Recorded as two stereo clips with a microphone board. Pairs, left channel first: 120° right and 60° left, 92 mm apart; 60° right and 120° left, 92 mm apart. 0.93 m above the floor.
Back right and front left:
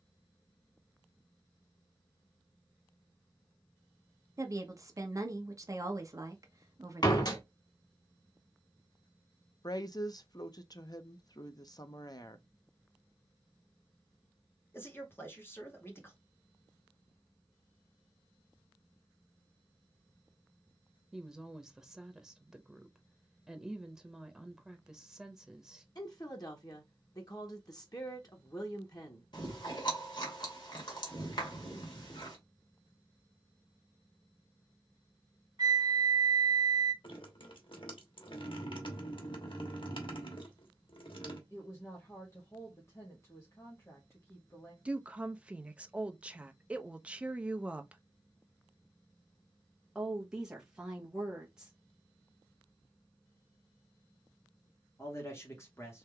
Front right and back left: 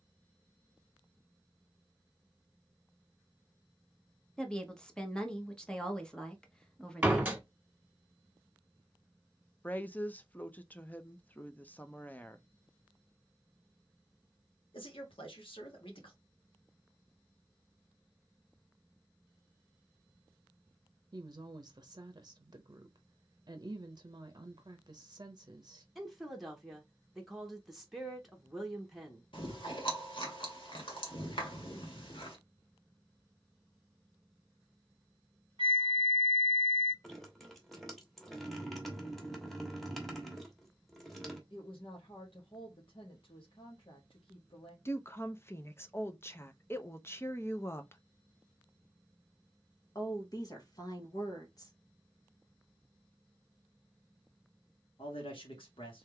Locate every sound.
4.4 s a woman speaking: 20° left, 1.1 m
7.0 s a door slam: 165° right, 1.4 m
9.6 s a woman speaking: 125° right, 0.6 m
14.7 s a man speaking: 55° right, 1.6 m
21.1 s a woman speaking: 145° left, 0.7 m
25.9 s a woman speaking: 150° right, 1.0 m
29.3 s chewing: 80° right, 1.7 m
35.6 s a flute: 100° left, 0.8 m
37.0 s dripping: 145° right, 1.3 m
41.5 s a woman speaking: 65° right, 1.2 m
44.9 s a woman speaking: 10° right, 0.6 m
50.0 s a woman speaking: 20° right, 1.4 m
55.0 s a man speaking: 60° right, 2 m